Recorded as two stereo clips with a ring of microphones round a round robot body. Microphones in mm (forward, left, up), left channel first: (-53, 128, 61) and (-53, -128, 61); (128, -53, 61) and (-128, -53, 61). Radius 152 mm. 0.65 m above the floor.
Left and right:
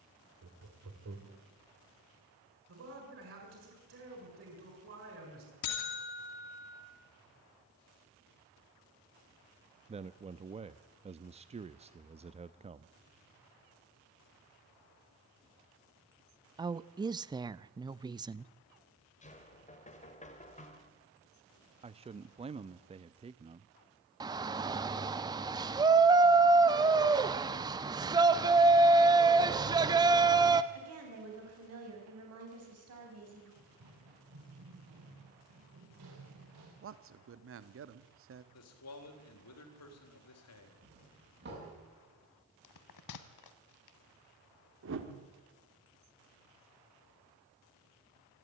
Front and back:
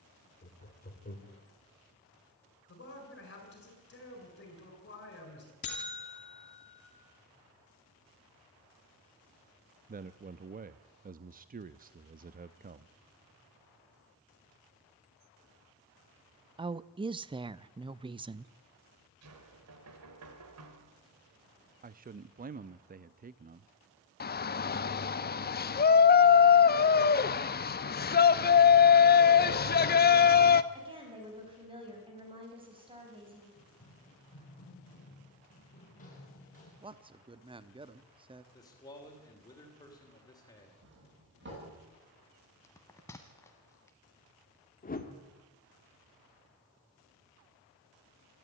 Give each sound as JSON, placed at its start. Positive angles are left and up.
{"t": 0.4, "sound": "laughter", "azimuth_deg": -55, "distance_m": 2.5}
{"t": 2.7, "sound": "a man speaking", "azimuth_deg": -45, "distance_m": 7.0}
{"t": 5.6, "sound": "a buzzer", "azimuth_deg": 65, "distance_m": 2.5}
{"t": 9.9, "sound": "a man speaking", "azimuth_deg": -145, "distance_m": 0.7}
{"t": 16.6, "sound": "a woman speaking", "azimuth_deg": -140, "distance_m": 0.5}
{"t": 19.2, "sound": "knocking", "azimuth_deg": 150, "distance_m": 2.5}
{"t": 21.8, "sound": "a man speaking", "azimuth_deg": -145, "distance_m": 0.6}
{"t": 24.2, "sound": "a shout", "azimuth_deg": -25, "distance_m": 0.8}
{"t": 30.7, "sound": "a woman speaking", "azimuth_deg": -110, "distance_m": 4.5}
{"t": 33.6, "sound": "running footsteps", "azimuth_deg": -60, "distance_m": 4.0}
{"t": 36.8, "sound": "a man speaking", "azimuth_deg": -110, "distance_m": 0.9}
{"t": 38.5, "sound": "a man speaking", "azimuth_deg": 75, "distance_m": 3.0}
{"t": 40.8, "sound": "a doorbell", "azimuth_deg": -135, "distance_m": 9.5}
{"t": 42.6, "sound": "a bell", "azimuth_deg": 80, "distance_m": 1.0}
{"t": 44.8, "sound": "a whoosh", "azimuth_deg": -55, "distance_m": 1.9}